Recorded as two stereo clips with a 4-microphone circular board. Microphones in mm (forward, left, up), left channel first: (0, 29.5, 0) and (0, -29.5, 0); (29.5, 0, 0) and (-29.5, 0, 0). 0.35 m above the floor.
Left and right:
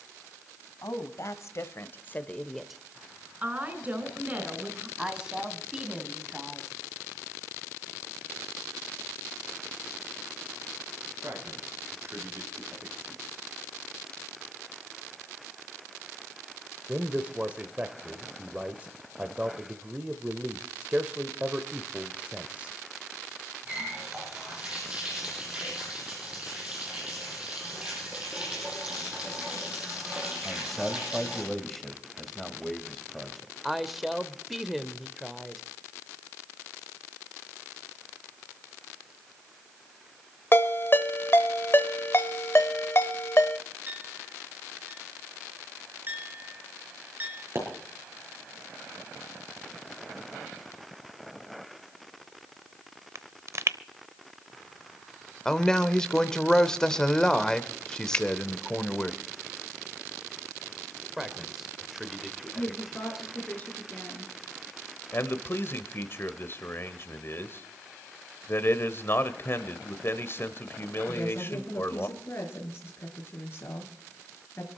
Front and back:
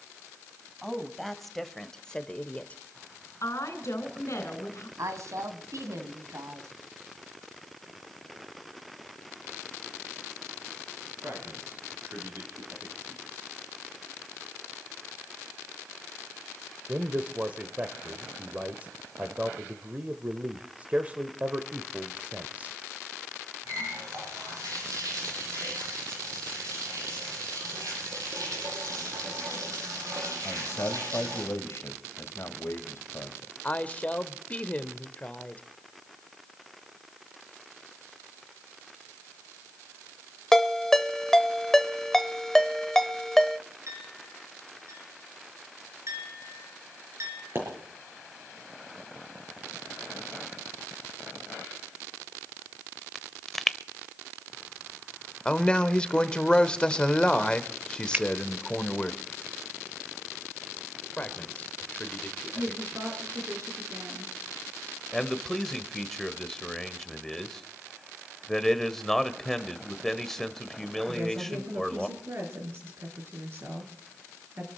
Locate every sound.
0.8 s a woman speaking: 90° left, 2.0 m; by 2.8 s 20° right, 0.9 m
3.4 s a woman speaking: 25° right, 3.5 m
5.0 s a woman speaking: 165° right, 2.5 m
11.2 s a man speaking: 135° right, 5 m
16.9 s a man speaking: 140° right, 1.0 m
23.6 s a running tap: 165° right, 8 m
30.4 s a man speaking: 5° left, 2 m
33.6 s a woman speaking: 5° right, 0.8 m
40.5 s a ringtone: 80° left, 1.0 m
43.9 s a clink: 145° right, 4 m
47.5 s a pop: 140° right, 6 m
53.1 s a pop: 85° right, 0.6 m
55.5 s a man speaking: 35° left, 0.9 m
58.1 s a finger snap: 135° left, 0.9 m
61.2 s a man speaking: 5° right, 1.6 m
62.5 s a woman speaking: 150° left, 4.5 m
65.1 s a man speaking: 80° left, 1.1 m
71.1 s a woman speaking: 135° left, 6 m